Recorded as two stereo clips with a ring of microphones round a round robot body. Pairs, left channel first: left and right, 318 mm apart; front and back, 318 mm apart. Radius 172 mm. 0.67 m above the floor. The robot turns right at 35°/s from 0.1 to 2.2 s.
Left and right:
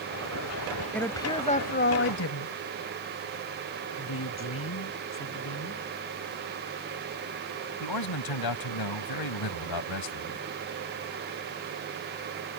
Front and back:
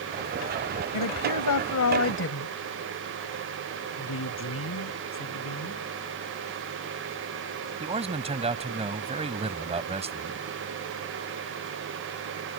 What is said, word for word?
It appears after all I didn't. Do you dream? said the demon. The oarsman turned out to know very little about wrestling.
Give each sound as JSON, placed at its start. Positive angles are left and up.
{"t": 0.9, "sound": "a woman speaking", "azimuth_deg": 5}
{"t": 4.0, "sound": "a man speaking", "azimuth_deg": 45}
{"t": 7.8, "sound": "a man speaking", "azimuth_deg": 110}